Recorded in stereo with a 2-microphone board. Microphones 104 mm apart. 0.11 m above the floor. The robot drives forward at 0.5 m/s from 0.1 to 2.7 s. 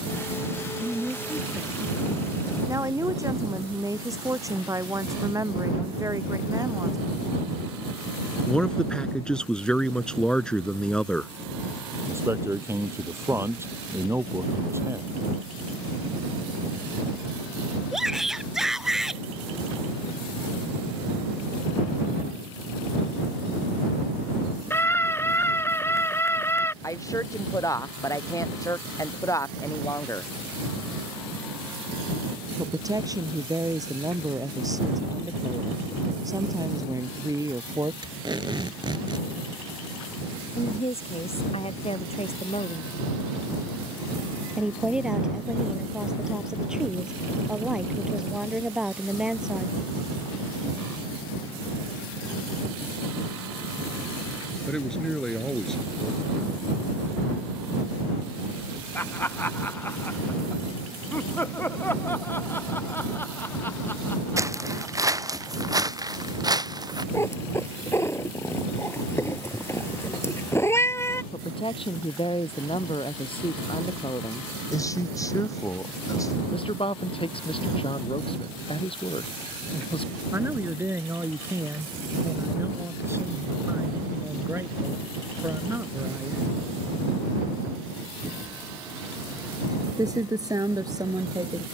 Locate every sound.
0.8 s a woman speaking: 20° right (ahead or behind); by 2.4 s 15° right (ahead or behind)
2.7 s a woman speaking: 35° right (ahead or behind)
8.5 s a man speaking: 10° left (ahead or behind)
12.1 s a man speaking: 25° right (ahead or behind)
17.9 s a shout: 5° right (ahead or behind)
24.7 s a scream: 25° left (ahead or behind)
26.8 s a woman speaking: 30° left (ahead or behind)
32.6 s a woman speaking: 35° right (ahead or behind)
38.0 s tape being pulled: 50° right (ahead or behind)
40.6 s a woman speaking: 75° left (ahead or behind)
44.6 s a woman speaking: 5° right (ahead or behind)
54.7 s a man speaking: 5° left (ahead or behind)
59.0 s laughter: 20° left (ahead or behind)
64.4 s footsteps: 30° right (ahead or behind); by 67.0 s 40° right (ahead or behind)
67.1 s a cat meowing: 25° left (ahead or behind)
71.3 s a woman speaking: 60° left (ahead or behind)
74.7 s a man speaking: 35° left (ahead or behind)
76.5 s a man speaking: 60° left (ahead or behind)
80.3 s a man speaking: 25° right (ahead or behind)
88.2 s typing on a keyboard: 40° right (ahead or behind)